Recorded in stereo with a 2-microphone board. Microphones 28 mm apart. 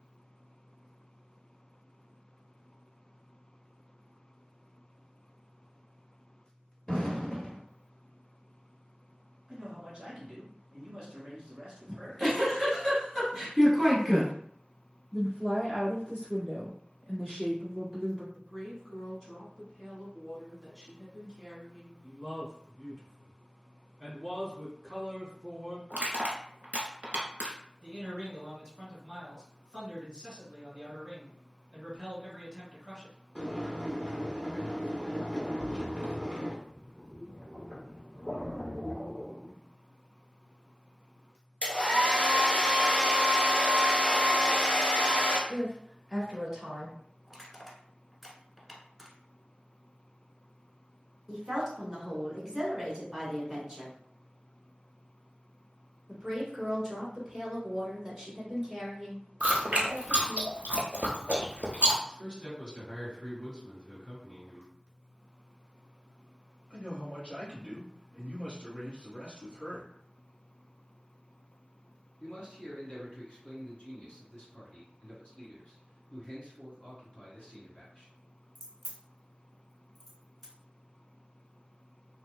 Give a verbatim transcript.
I know how much I can do, and you must arrange the rest with her. You're quite good. Then fly out of this window. In the shape of a bluebird, the brave girl dropped the pail of water that she had been carrying. He loved the beautiful, and was with color for... The inner ring along its front of miles thundered incessantly on the outer ring, and repelled every attempt to crush it. If, after a time, he felt on the whole exhilarated by the adventure. The brave girl dropped the pail of water that she had been carrying. First step was to hire three woodsmen to accompany him. I know how much I can do, and you must arrange the rest with her. We must here endeavor to explain the genius of this party and of its leaders, who henceforth occupy the scene of action.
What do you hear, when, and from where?
6.9 s an explosion: 30° left (ahead or behind), 1.2 m
9.5 s a man speaking: 30° right (ahead or behind), 1.3 m
11.9 s a giggle: 5° left (ahead or behind), 1.7 m
15.1 s a woman speaking: 10° left (ahead or behind), 1.5 m
18.3 s a woman speaking: 20° left (ahead or behind), 1.1 m
22.0 s a man speaking: 15° left (ahead or behind), 1.4 m
25.9 s crushing: 55° right (ahead or behind), 0.8 m
27.8 s a man speaking: 30° right (ahead or behind), 1.4 m
33.4 s boiling: 25° right (ahead or behind), 1.1 m
35.6 s a splash: 20° right (ahead or behind), 1.0 m
41.6 s a hair dryer: 55° left (ahead or behind), 1.4 m
45.5 s a woman speaking: 10° right (ahead or behind), 1.4 m
47.3 s crushing: centre (ahead or behind), 0.8 m
51.3 s a woman speaking: 20° right (ahead or behind), 1.2 m
56.1 s a woman speaking: 20° right (ahead or behind), 1.2 m
59.4 s chewing: 60° right (ahead or behind), 0.7 m
62.0 s a man speaking: 25° left (ahead or behind), 1.9 m
66.7 s a man speaking: 40° left (ahead or behind), 1.3 m
72.2 s a man speaking: 40° left (ahead or behind), 1.5 m
78.5 s a crack: 5° left (ahead or behind), 1.6 m